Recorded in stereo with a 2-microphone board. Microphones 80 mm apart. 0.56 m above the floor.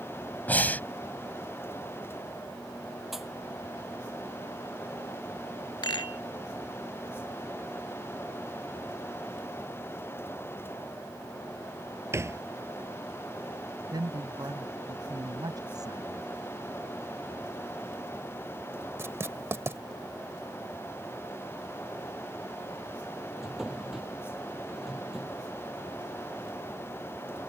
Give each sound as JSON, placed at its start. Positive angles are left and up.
{"t": 0.5, "sound": "breathing", "side_deg": 20}
{"t": 3.1, "sound": "a pop", "side_deg": -5}
{"t": 5.8, "sound": "a rattle", "side_deg": 65}
{"t": 12.1, "sound": "a thud", "side_deg": -35}
{"t": 13.9, "sound": "a woman speaking", "side_deg": -55}
{"t": 19.0, "sound": "writing", "side_deg": -35}
{"t": 23.4, "sound": "a drawer", "side_deg": -5}